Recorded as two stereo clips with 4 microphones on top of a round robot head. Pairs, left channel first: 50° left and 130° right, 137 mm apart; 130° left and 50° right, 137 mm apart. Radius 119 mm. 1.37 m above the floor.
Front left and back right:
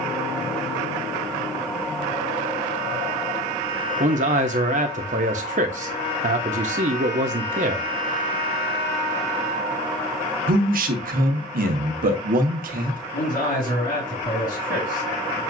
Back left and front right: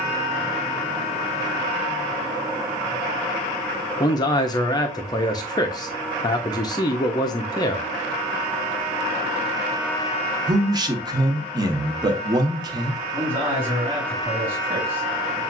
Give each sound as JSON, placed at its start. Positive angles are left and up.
{"t": 4.0, "sound": "a man speaking", "azimuth_deg": -165, "distance_m": 0.5}
{"t": 10.5, "sound": "a man speaking", "azimuth_deg": -110, "distance_m": 0.9}
{"t": 13.1, "sound": "a man speaking", "azimuth_deg": 35, "distance_m": 3.0}